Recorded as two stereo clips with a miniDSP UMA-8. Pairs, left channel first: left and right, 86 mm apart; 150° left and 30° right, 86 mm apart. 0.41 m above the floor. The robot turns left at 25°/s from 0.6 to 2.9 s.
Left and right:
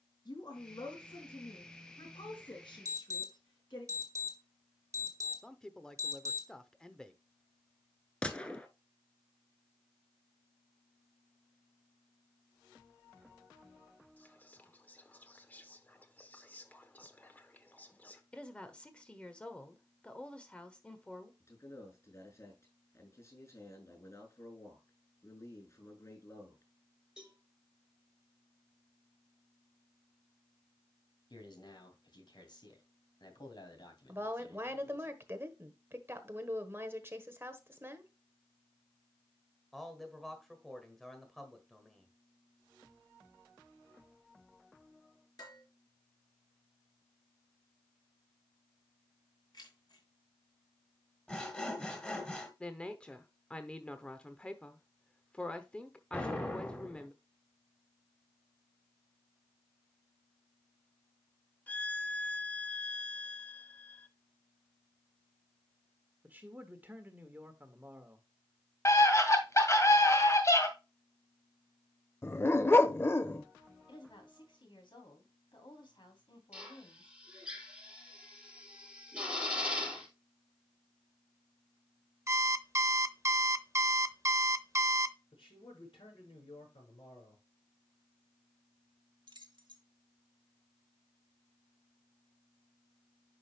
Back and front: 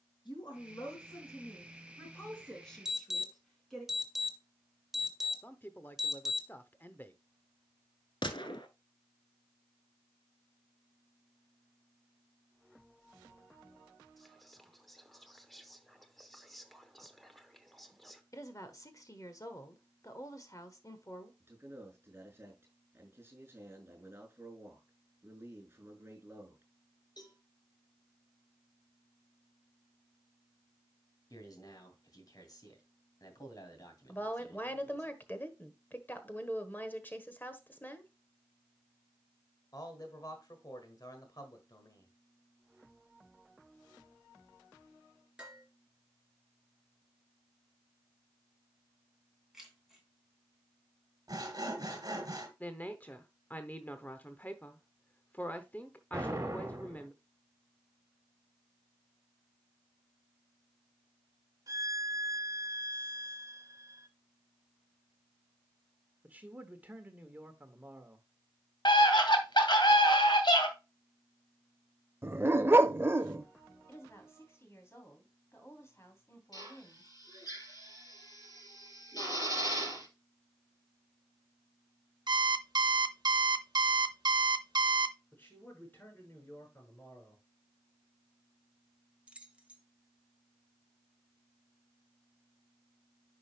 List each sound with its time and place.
0.2 s a woman speaking: 125° left, 4.5 m; by 3.9 s 65° left, 4.5 m
2.9 s an alarm: 110° right, 1.5 m
5.4 s a man speaking: 160° left, 0.8 m
8.2 s a gunshot: 165° left, 0.9 m
14.2 s whispering: 65° left, 1.0 m
18.3 s a woman speaking: 160° left, 1.2 m
21.4 s a man speaking: 35° left, 5 m
27.2 s a cowbell: 175° right, 4.5 m
31.3 s a man speaking: 110° left, 2.5 m
34.1 s a woman speaking: 145° right, 1.2 m
39.7 s a man speaking: 175° left, 1.4 m
45.4 s dishes clattering: 50° left, 3.5 m
49.5 s keys jangling: 55° left, 3 m
51.3 s sawing: 15° left, 2.0 m
52.6 s a woman speaking: 140° left, 0.8 m
56.1 s an explosion: 25° left, 2 m
61.7 s a violin: 20° left, 0.8 m
66.2 s a man speaking: 65° right, 1.3 m
68.8 s a scream: 140° left, 2 m
72.2 s a dog barking: 30° left, 0.6 m
73.9 s a woman speaking: 95° left, 3 m
76.5 s a drill: 165° right, 5 m
82.3 s an alarm clock: 40° right, 0.6 m
85.3 s a man speaking: 85° left, 5.5 m
89.3 s keys jangling: 100° right, 1.1 m